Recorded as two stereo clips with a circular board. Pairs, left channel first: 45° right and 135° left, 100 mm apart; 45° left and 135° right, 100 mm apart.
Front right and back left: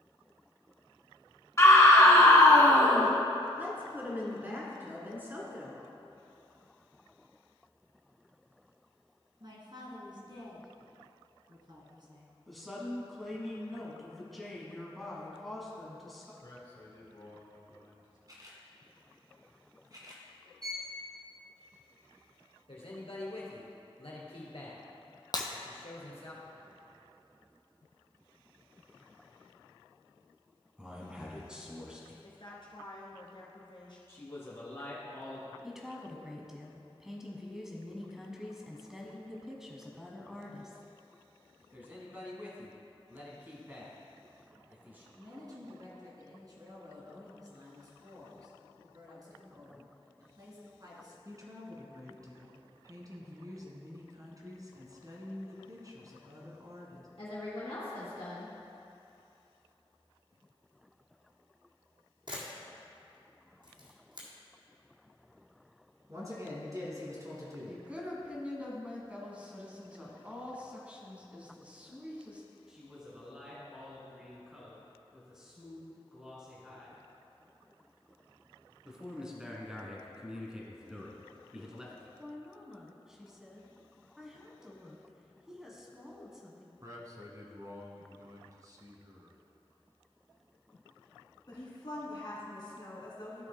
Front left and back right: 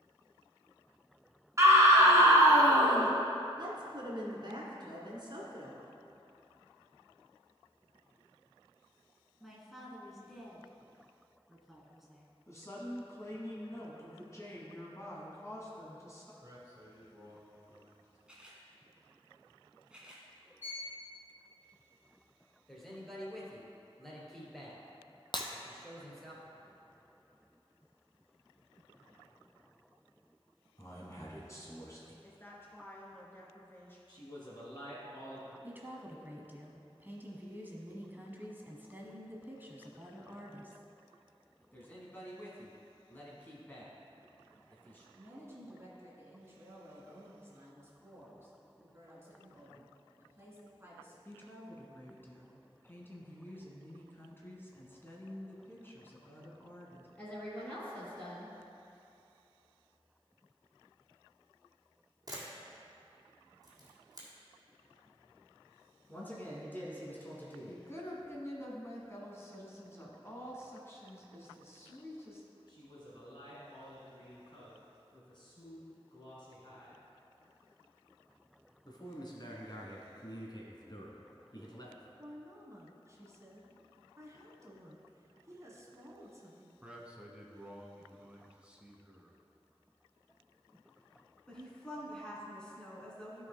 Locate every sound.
1.6 s a scream: 90° right, 2 m
3.6 s a woman speaking: 160° right, 1.9 m
9.4 s a man speaking: 135° left, 1.6 m
12.5 s a woman speaking: 45° left, 1.7 m
16.4 s a man speaking: 85° right, 3 m
18.3 s a camera shutter: 150° left, 1.5 m
20.6 s a violin: 155° left, 2.5 m
22.7 s a man speaking: 45° right, 2.5 m
25.3 s breaking glass: 5° left, 0.9 m
30.8 s a man speaking: 60° left, 1.9 m
32.2 s a woman speaking: 20° right, 2.0 m
34.1 s a man speaking: 15° left, 2.5 m
35.6 s a woman speaking: 150° right, 1.0 m
41.6 s a man speaking: 90° left, 1.5 m
45.1 s a woman speaking: 170° left, 2 m
51.2 s a woman speaking: 105° left, 1.4 m
57.2 s a woman speaking: 25° right, 3 m
62.3 s a camera shutter: 175° left, 1.9 m
66.1 s a man speaking: 105° left, 1.8 m
67.7 s a woman speaking: 70° left, 1.5 m
72.7 s a man speaking: 55° left, 2 m
78.8 s a man speaking: 55° left, 1.5 m
82.2 s a woman speaking: 145° right, 1.2 m
86.8 s a man speaking: 155° left, 1.2 m
91.5 s a woman speaking: 35° right, 2 m